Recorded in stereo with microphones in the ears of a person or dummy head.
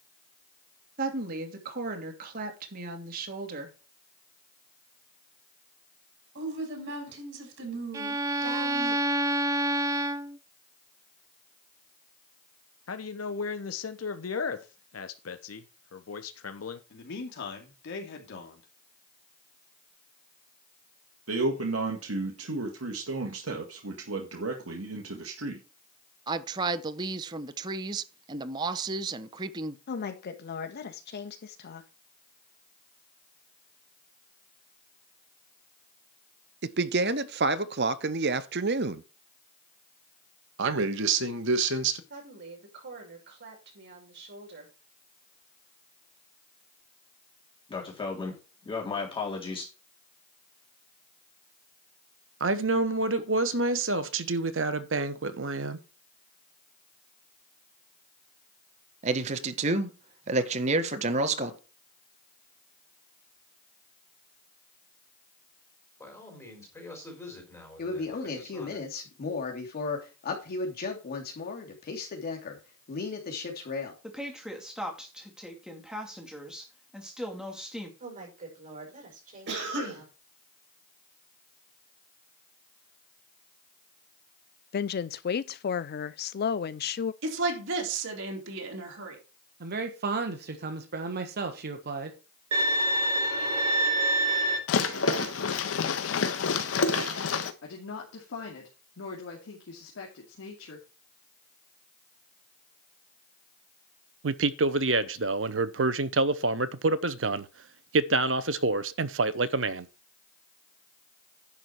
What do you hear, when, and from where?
1.0 s a woman speaking: 50° right (ahead or behind), 2.5 m
6.3 s a woman speaking: 65° right (ahead or behind), 6.5 m
7.9 s a violin: 10° right (ahead or behind), 0.6 m
12.9 s a man speaking: 70° left (ahead or behind), 1.0 m
16.9 s a man speaking: 65° left (ahead or behind), 2.5 m
21.3 s a man speaking: 80° right, 1.7 m
26.3 s a woman speaking: 20° right (ahead or behind), 0.9 m
29.9 s a woman speaking: 55° left (ahead or behind), 1.7 m
36.6 s a man speaking: 60° right (ahead or behind), 0.7 m
40.6 s a man speaking: 65° right (ahead or behind), 1.3 m
42.1 s a woman speaking: 70° right (ahead or behind), 6 m
47.7 s a man speaking: 25° left (ahead or behind), 4 m
52.4 s a woman speaking: 75° right (ahead or behind), 1.2 m
59.0 s a man speaking: 35° right (ahead or behind), 1.4 m
66.0 s a man speaking: 10° left (ahead or behind), 4 m
67.8 s a man speaking: 50° left (ahead or behind), 3 m
74.0 s a woman speaking: 10° right (ahead or behind), 3 m
78.0 s a woman speaking: 50° right (ahead or behind), 5.5 m
79.5 s a cough: 75° right (ahead or behind), 5.5 m
84.7 s a woman speaking: 45° left (ahead or behind), 0.5 m
87.2 s a woman speaking: 65° right (ahead or behind), 4 m
89.6 s a man speaking: 65° right (ahead or behind), 1.5 m
92.5 s a violin: 40° right (ahead or behind), 4.5 m
94.7 s a rattle: 80° left, 1.2 m
97.6 s a woman speaking: 80° left, 2.5 m
104.2 s a man speaking: 75° right (ahead or behind), 0.7 m